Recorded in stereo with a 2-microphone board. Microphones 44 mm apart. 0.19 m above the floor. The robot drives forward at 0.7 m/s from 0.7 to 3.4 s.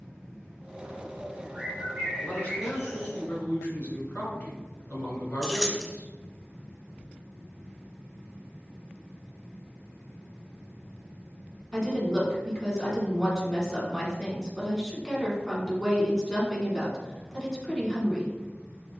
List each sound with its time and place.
0.8 s a bird: 20° right (ahead or behind), 1.1 m; by 3.2 s 5° right (ahead or behind), 2.5 m
2.2 s a man speaking: 40° left (ahead or behind), 1.3 m; by 6.1 s 25° left (ahead or behind), 1.8 m
5.4 s keys jangling: 5° left (ahead or behind), 0.7 m
11.7 s a woman speaking: 5° right (ahead or behind), 2 m